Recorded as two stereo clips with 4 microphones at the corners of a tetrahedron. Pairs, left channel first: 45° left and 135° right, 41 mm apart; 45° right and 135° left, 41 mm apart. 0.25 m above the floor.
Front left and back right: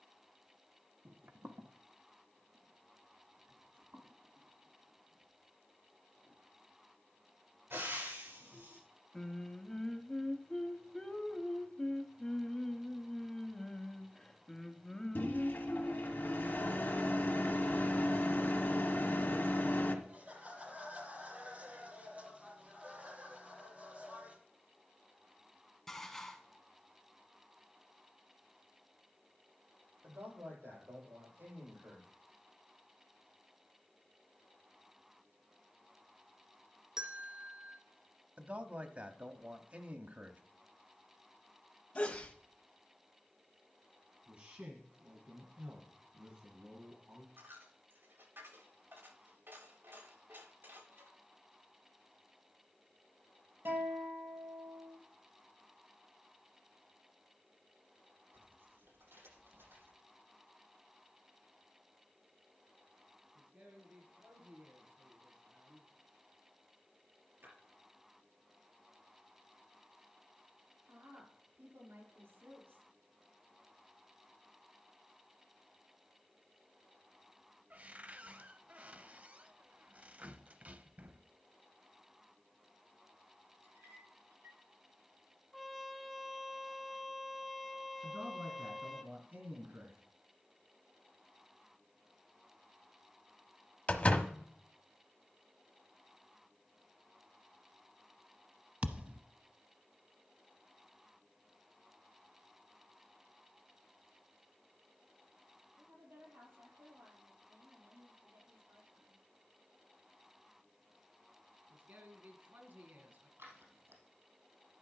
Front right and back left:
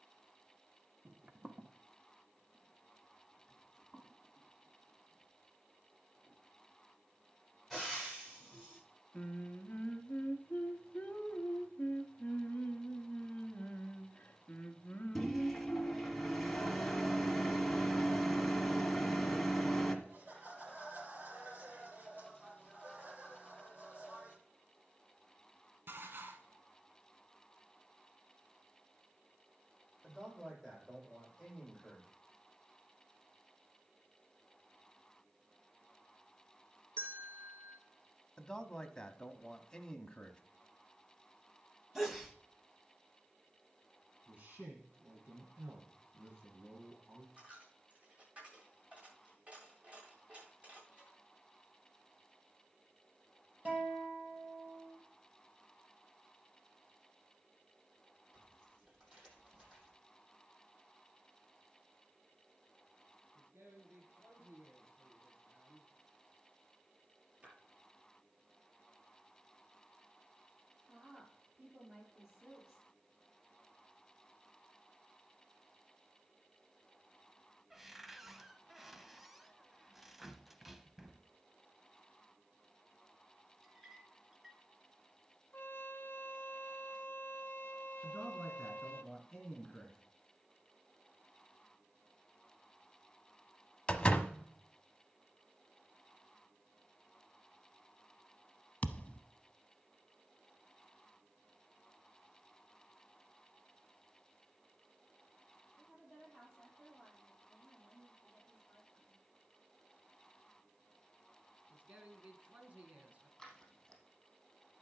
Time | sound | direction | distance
1.1 | footsteps | 175° right | 1.1 m
7.7 | frying | 140° right | 7 m
9.1 | singing | 20° right | 1.0 m
15.2 | a microwave | 45° left | 1.6 m
20.1 | laughter | 175° left | 4 m
25.9 | dishes clattering | 120° left | 1.3 m
30.0 | a man speaking | 145° right | 8 m
37.0 | a bell | 150° left | 1.8 m
38.4 | a man speaking | 110° right | 1.3 m
42.0 | a sneeze | 55° left | 1.2 m
44.3 | a man speaking | 175° right | 2 m
47.4 | a dropped coin | 165° right | 7 m
53.6 | a guitar | 165° right | 7 m
58.3 | tearing paper | 150° right | 8 m
63.4 | a man speaking | 170° left | 3.5 m
67.4 | a splash | 160° right | 4.5 m
70.9 | a woman speaking | 145° right | 4.5 m
77.7 | a cupboard door | 145° right | 0.6 m
83.6 | a clink | 140° right | 1.4 m
85.5 | a trumpet | 45° right | 0.9 m
88.0 | a man speaking | 115° right | 3 m
93.9 | a door slam | 5° left | 1.1 m
98.8 | a thud | 90° right | 0.7 m
105.8 | a woman speaking | 150° right | 6 m
111.7 | a man speaking | 170° right | 2.0 m
113.4 | scissors | 125° right | 3.5 m